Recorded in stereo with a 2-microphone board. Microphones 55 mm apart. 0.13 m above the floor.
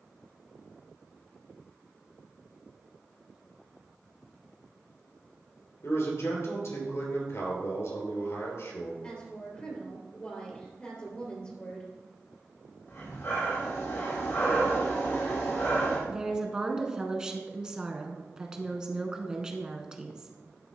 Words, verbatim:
There is a gentle tinkling of cowbells on the Ohio shore. As for criminal, why, that's a woman's word. There is a bond of fellowship in sorrow that knows no conventionalities.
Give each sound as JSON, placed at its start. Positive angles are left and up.
{"t": 5.8, "sound": "a man speaking", "side_deg": 60, "distance_m": 2.5}
{"t": 9.0, "sound": "a woman speaking", "side_deg": 20, "distance_m": 3.0}
{"t": 12.9, "sound": "breathing", "side_deg": 60, "distance_m": 3.5}
{"t": 16.1, "sound": "a woman speaking", "side_deg": -15, "distance_m": 1.2}